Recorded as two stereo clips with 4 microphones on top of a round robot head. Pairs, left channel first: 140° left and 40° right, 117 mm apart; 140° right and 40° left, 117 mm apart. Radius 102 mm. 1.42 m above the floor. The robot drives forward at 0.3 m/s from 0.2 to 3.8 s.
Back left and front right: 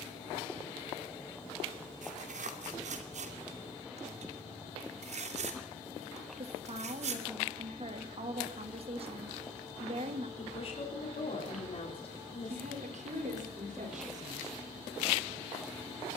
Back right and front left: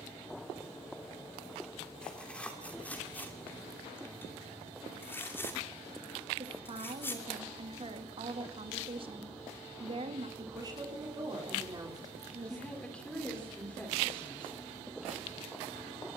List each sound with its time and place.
2.0 s tearing paper: 55° right, 3 m; by 7.2 s 65° right, 2.5 m
6.4 s a woman speaking: 5° right, 2.5 m
10.4 s a woman speaking: 100° left, 4.5 m
12.4 s a woman speaking: 60° right, 5 m